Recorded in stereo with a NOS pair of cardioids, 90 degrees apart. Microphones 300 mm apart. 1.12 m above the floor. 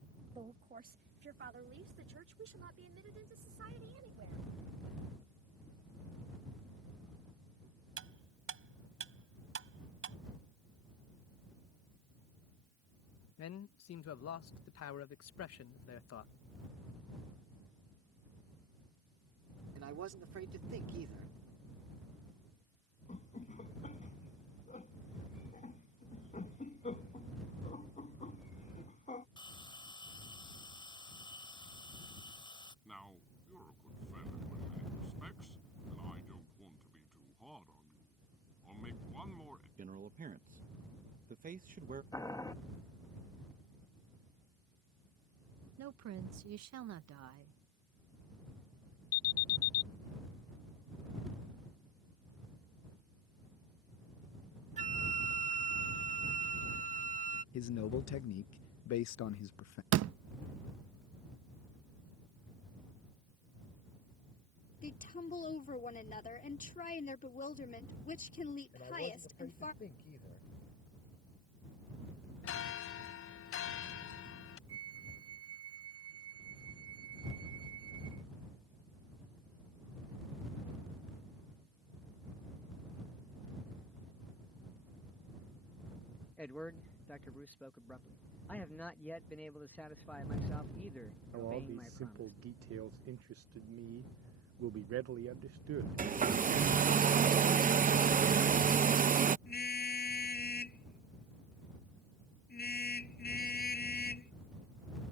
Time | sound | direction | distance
0.3 | a woman speaking | 15° right | ?
8.0 | cutlery clinking | 45° right | ?
13.4 | a man speaking | 60° left | ?
19.8 | a man speaking | 65° right | ?
23.1 | laughter | 25° left | ?
29.4 | a bell | 15° left | ?
32.9 | a man speaking | straight ahead | ?
39.8 | a man speaking | 30° right | ?
42.1 | boiling | 10° left | ?
45.8 | a woman speaking | 65° right | ?
49.1 | an alarm | 55° left | ?
54.8 | a flute | 25° right | ?
57.5 | a man speaking | 70° left | ?
59.9 | a door slam | 65° right | ?
64.8 | a woman speaking | 30° left | ?
68.7 | a man speaking | 30° left | ?
72.4 | a bell | 50° left | ?
74.7 | a flute | 55° right | ?
86.4 | a man speaking | 5° left | ?
91.3 | a man speaking | 55° right | ?
96.0 | a hair dryer | 30° right | ?
99.5 | a car horn | 35° left | ?